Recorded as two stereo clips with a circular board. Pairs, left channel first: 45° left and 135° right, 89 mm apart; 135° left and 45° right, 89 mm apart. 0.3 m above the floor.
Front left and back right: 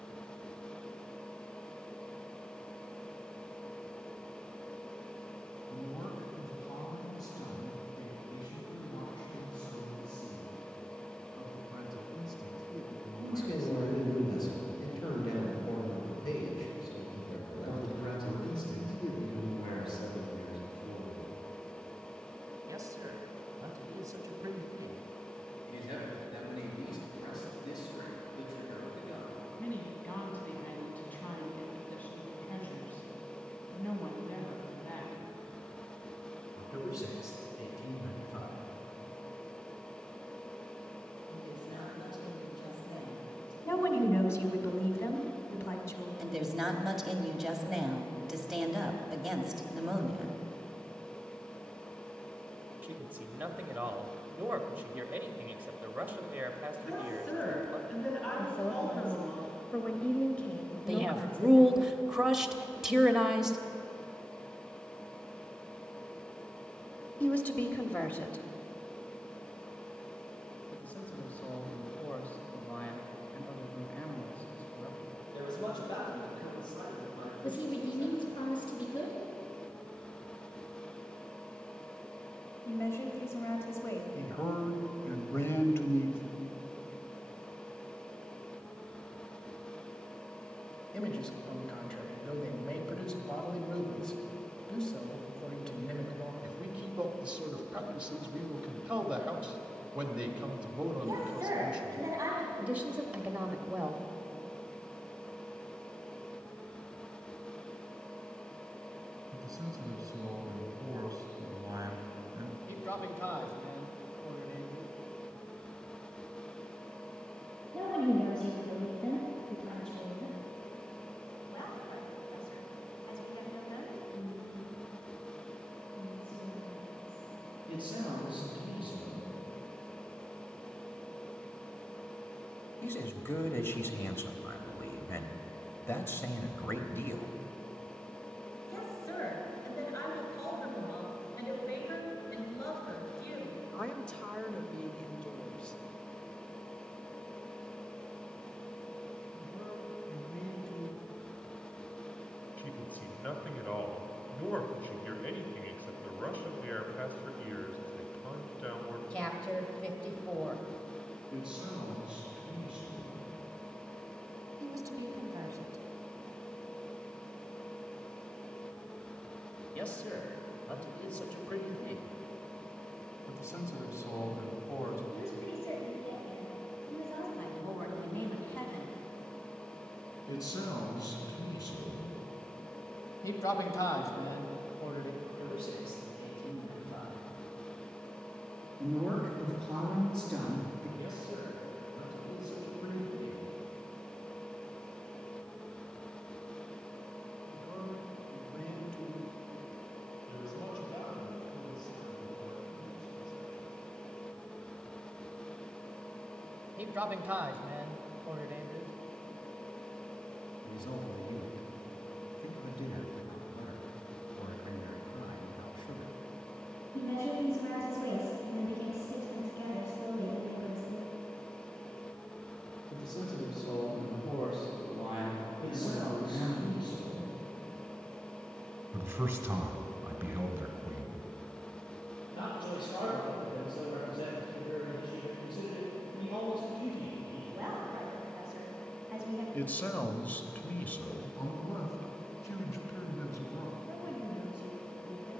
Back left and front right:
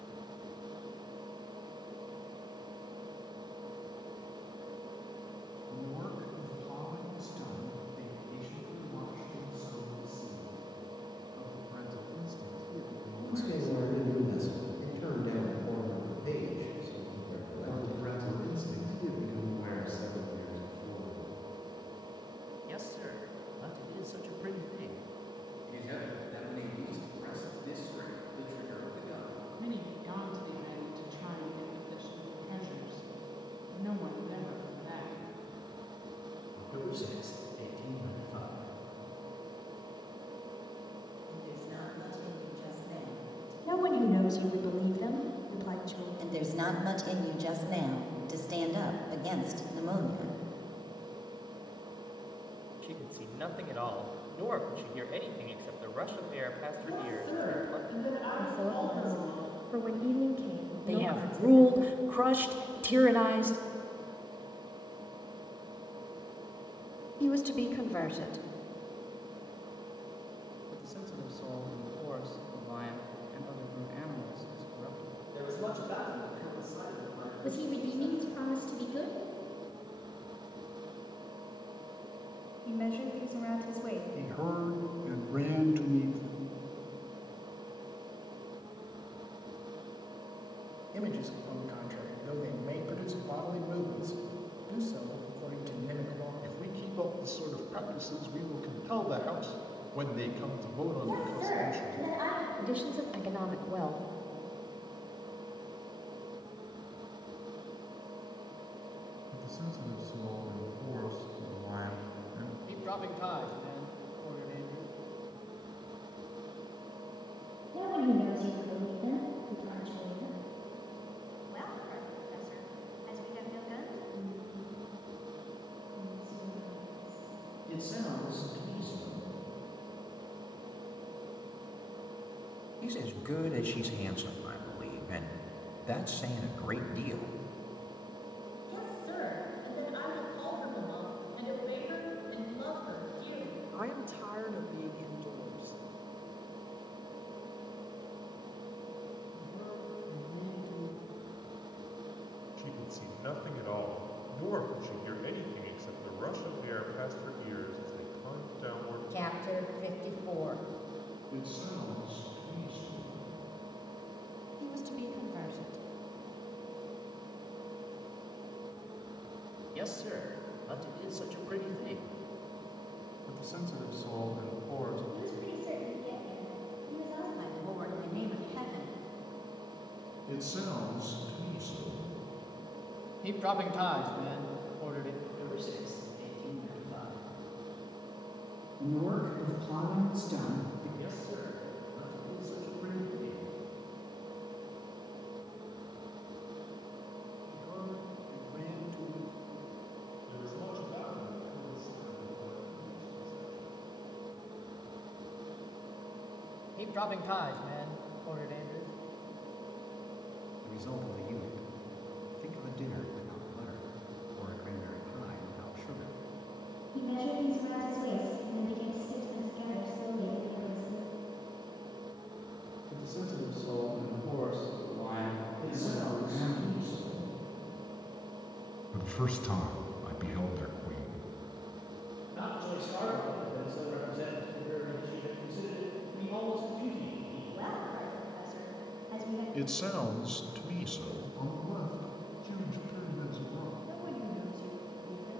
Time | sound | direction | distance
5.7 | a woman speaking | 15° left | 1.7 m
11.4 | a man speaking | 40° right | 2.5 m
13.2 | a man speaking | 85° left | 5 m
17.6 | a man speaking | 70° left | 5.5 m
22.7 | a man speaking | 90° right | 2 m
25.7 | a man speaking | 70° left | 5.5 m
29.6 | a woman speaking | 20° right | 2 m
36.5 | a man speaking | 90° left | 2.5 m
41.3 | a woman speaking | 15° left | 6 m
43.6 | a woman speaking | 100° left | 1.8 m
46.2 | a woman speaking | 50° right | 1.7 m
52.8 | a man speaking | 90° right | 0.9 m
56.8 | a woman speaking | 105° left | 3 m
58.4 | a woman speaking | 10° right | 1.0 m
60.9 | a man speaking | 60° right | 0.9 m
67.2 | a woman speaking | 90° left | 1.1 m
70.7 | a man speaking | 40° left | 1.1 m
75.3 | a man speaking | 15° left | 5.5 m
77.4 | a woman speaking | 60° left | 3.5 m
82.7 | a woman speaking | 75° left | 1.5 m
84.2 | a man speaking | 5° left | 1.2 m
90.9 | a man speaking | 30° right | 1.9 m
96.4 | a man speaking | 70° right | 1.3 m
101.0 | a woman speaking | 85° right | 2.5 m
102.6 | a woman speaking | 90° right | 0.9 m
109.3 | a man speaking | 85° right | 4 m
112.7 | a man speaking | 85° left | 1.1 m
117.7 | a woman speaking | 25° right | 5 m
121.5 | a woman speaking | 55° left | 3 m
124.1 | a woman speaking | 25° right | 6.5 m
127.7 | a man speaking | 60° left | 6 m
132.8 | a man speaking | 85° left | 1.1 m
138.7 | a woman speaking | 100° left | 3.5 m
143.7 | a woman speaking | 15° right | 1.0 m
149.3 | a man speaking | 120° left | 2 m
152.6 | a man speaking | 110° left | 1.5 m
159.1 | a woman speaking | 110° left | 1.7 m
161.3 | a man speaking | 45° right | 4 m
164.6 | a woman speaking | 95° right | 1.6 m
169.8 | a man speaking | 20° left | 1.3 m
173.3 | a man speaking | 80° left | 1.8 m
175.1 | a woman speaking | 10° right | 5.5 m
177.4 | a woman speaking | 15° right | 2.5 m
180.3 | a man speaking | straight ahead | 3.5 m
183.2 | a man speaking | 25° left | 1.6 m
185.2 | a man speaking | 35° left | 6 m
188.8 | a woman speaking | 35° right | 4.5 m
191.0 | a man speaking | 5° left | 3 m
197.5 | a man speaking | 15° right | 1.3 m
200.3 | a man speaking | 90° left | 5.5 m
206.8 | a man speaking | 170° left | 0.9 m
210.6 | a man speaking | 50° left | 2 m
216.9 | a woman speaking | 100° left | 3.5 m
222.9 | a man speaking | 70° left | 5 m
225.6 | a man speaking | 20° left | 4.5 m
228.9 | a man speaking | 155° right | 1.6 m
232.3 | a man speaking | 55° left | 4 m
237.5 | a woman speaking | 55° right | 2.0 m
239.5 | a man speaking | 65° left | 0.9 m
241.4 | a man speaking | 100° left | 3 m
243.8 | a woman speaking | 20° right | 4 m